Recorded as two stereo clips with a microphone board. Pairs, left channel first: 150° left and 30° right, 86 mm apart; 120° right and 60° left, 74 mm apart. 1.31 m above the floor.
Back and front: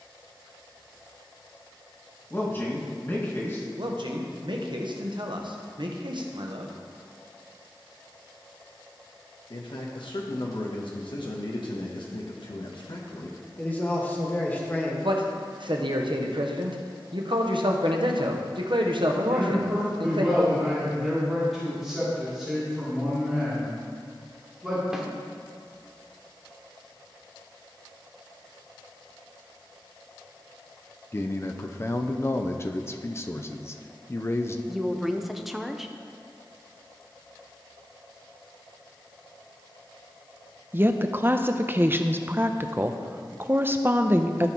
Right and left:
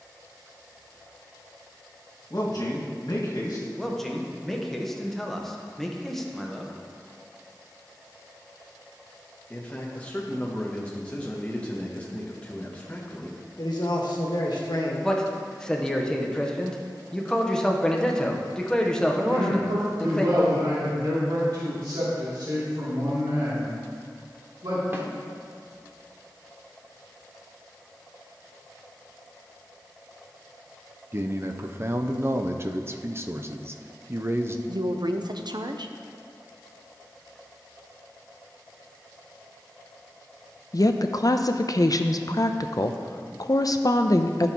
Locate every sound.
2.3 s a man speaking: 145° right, 1.9 m
3.8 s a man speaking: 35° right, 1.0 m
9.5 s a man speaking: 170° left, 0.9 m
13.6 s a man speaking: 140° right, 1.6 m
15.0 s a man speaking: 40° right, 0.9 m
19.3 s a man speaking: 60° left, 3 m
24.9 s a snare drum: 50° left, 1.0 m
31.1 s a man speaking: 105° left, 0.5 m
34.7 s a woman speaking: 60° left, 0.6 m
40.7 s a woman speaking: 90° right, 0.5 m